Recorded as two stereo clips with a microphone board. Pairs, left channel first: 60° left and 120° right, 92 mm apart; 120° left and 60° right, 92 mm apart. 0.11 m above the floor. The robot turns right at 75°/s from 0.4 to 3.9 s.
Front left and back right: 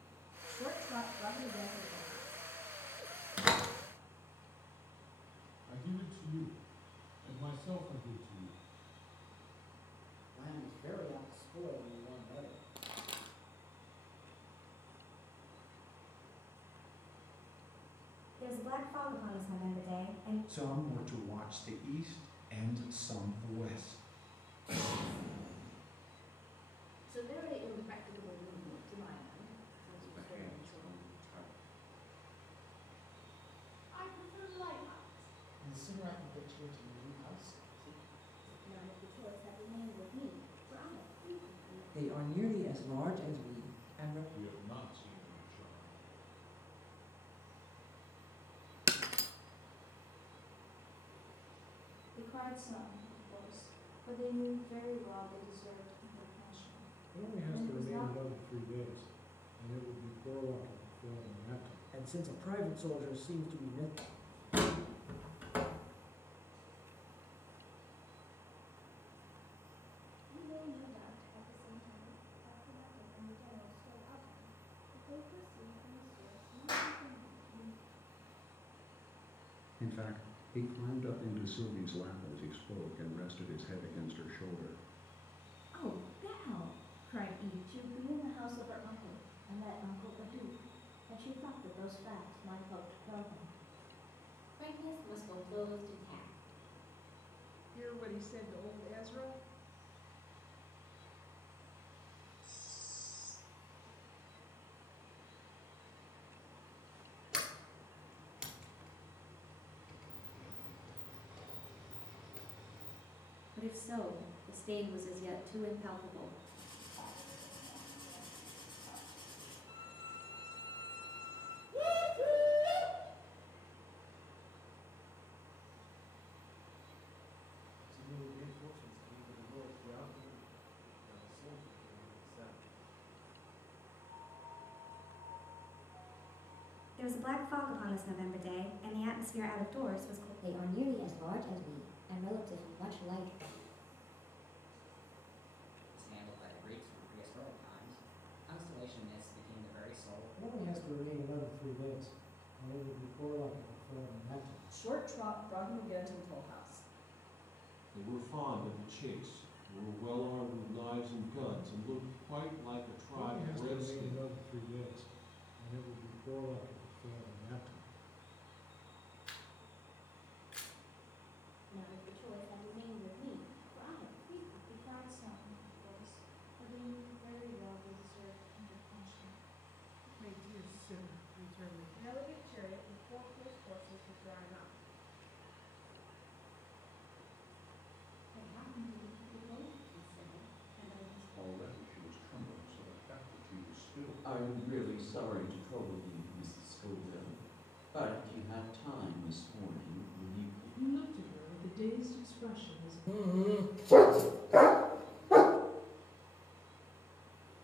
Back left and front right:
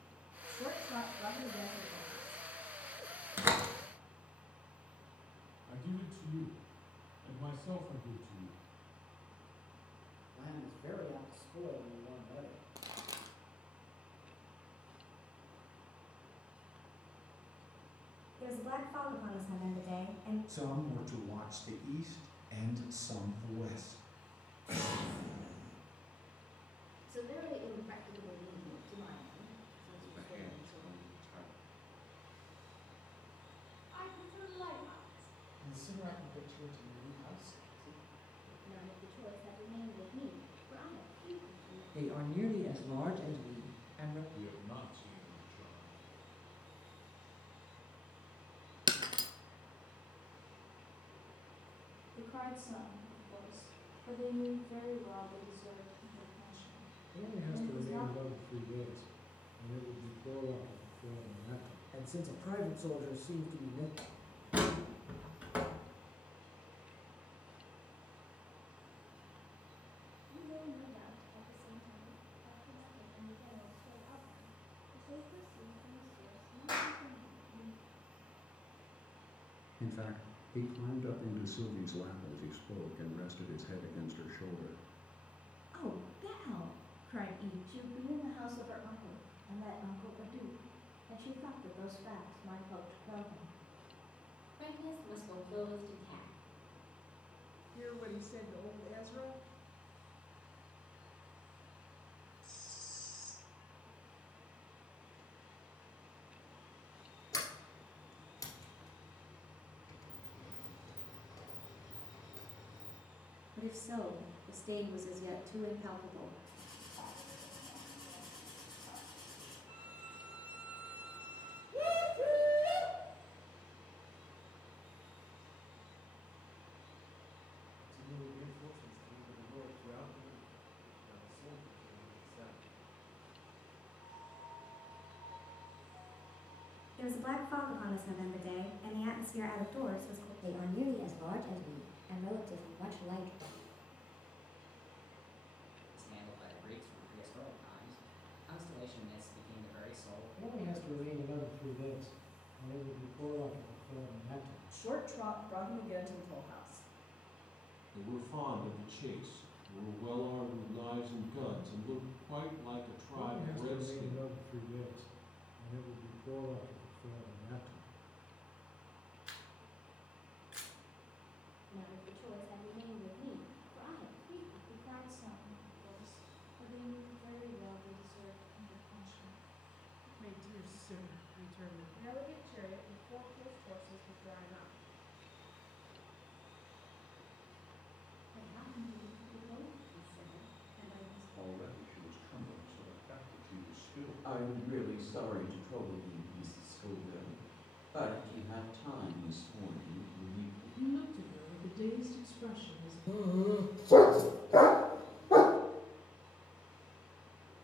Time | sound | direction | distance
0.5 | a woman speaking | 145° left | 1.1 m
3.4 | a door slam | 60° right | 0.8 m
5.7 | a man speaking | 120° right | 3.5 m
10.3 | a man speaking | 95° left | 2 m
12.8 | a pop | 105° right | 0.7 m
18.4 | a woman speaking | 150° right | 3 m
20.5 | a man speaking | 50° right | 1.7 m
24.7 | an explosion | 125° right | 3 m
27.1 | a woman speaking | 10° right | 1.7 m
30.0 | a man speaking | 125° right | 1.4 m
33.9 | a woman speaking | 100° left | 4 m
35.6 | a man speaking | 100° right | 3.5 m
38.6 | a woman speaking | 130° right | 1.4 m
41.9 | a woman speaking | 125° right | 1.3 m
44.3 | a man speaking | 55° left | 2.5 m
48.9 | breaking glass | 70° right | 0.5 m
52.1 | a woman speaking | 55° left | 3.5 m
57.1 | a man speaking | 105° left | 1.3 m
61.9 | a man speaking | 135° left | 1.6 m
64.0 | a door slam | 100° right | 1.1 m
70.3 | a woman speaking | 105° right | 2.5 m
76.7 | a clap | 85° left | 3.5 m
79.8 | a man speaking | 120° left | 1.2 m
85.7 | a woman speaking | 45° left | 1.1 m
87.7 | a woman speaking | 95° right | 2 m
94.6 | a woman speaking | 95° left | 3.5 m
97.8 | a woman speaking | 125° left | 1.1 m
102.4 | a rattle | 40° left | 2.5 m
107.3 | a sliding door | 160° left | 1.9 m
113.6 | a woman speaking | 70° right | 1.4 m
116.5 | cutlery clinking | 85° left | 3 m
119.7 | a violin | 130° right | 2.5 m
121.7 | a scream | 120° right | 2.5 m
127.8 | a man speaking | 120° right | 2 m
134.0 | a piano | 100° right | 2.5 m
137.0 | a woman speaking | 155° left | 1.6 m
140.4 | a woman speaking | 110° right | 1.6 m
143.4 | a snare drum | 60° right | 1.5 m
145.9 | a man speaking | 145° right | 3.5 m
150.4 | a man speaking | 45° left | 2.5 m
154.7 | a woman speaking | 75° left | 2 m
157.9 | a man speaking | 90° right | 2.5 m
163.2 | a man speaking | 130° left | 1.3 m
169.3 | a camera shutter | straight ahead | 1.7 m
171.7 | a woman speaking | 60° left | 2.5 m
174.7 | a woman speaking | 105° right | 2.5 m
180.1 | a woman speaking | 155° right | 1.3 m
181.9 | a woman speaking | straight ahead | 1.6 m
188.3 | a woman speaking | 105° left | 3 m
191.3 | a man speaking | 160° right | 2 m
194.2 | a woman speaking | 65° left | 3.5 m
200.8 | a woman speaking | 95° left | 3 m
203.1 | a dog barking | 145° left | 0.8 m